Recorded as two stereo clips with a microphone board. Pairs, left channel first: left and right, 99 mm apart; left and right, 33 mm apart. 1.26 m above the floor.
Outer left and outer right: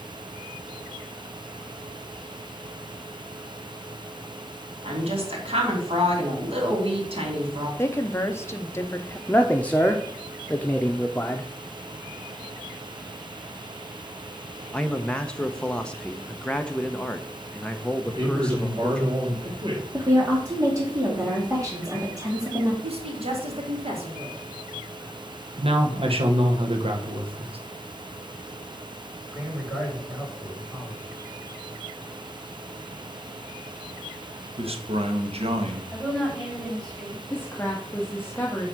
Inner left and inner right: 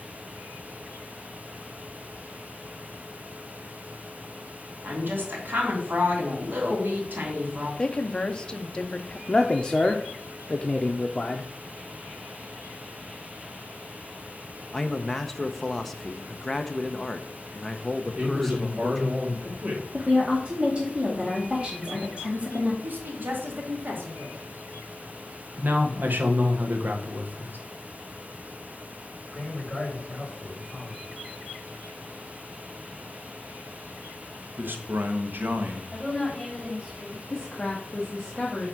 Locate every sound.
4.8 s a woman speaking: 70° right (ahead or behind), 3 m
7.8 s a woman speaking: 25° left (ahead or behind), 0.8 m
9.3 s a man speaking: 15° left (ahead or behind), 0.7 m
14.7 s a man speaking: 10° left (ahead or behind), 0.7 m
18.0 s a man speaking: 45° right (ahead or behind), 3 m
19.9 s a woman speaking: 20° right (ahead or behind), 2.5 m
22.8 s a woman speaking: 75° right (ahead or behind), 2.5 m
25.6 s a man speaking: 70° right (ahead or behind), 1.4 m
29.3 s a man speaking: 5° left (ahead or behind), 5 m
34.6 s a man speaking: 75° right (ahead or behind), 1.3 m
35.9 s a woman speaking: 5° left (ahead or behind), 5 m
37.3 s a woman speaking: 20° left (ahead or behind), 1.0 m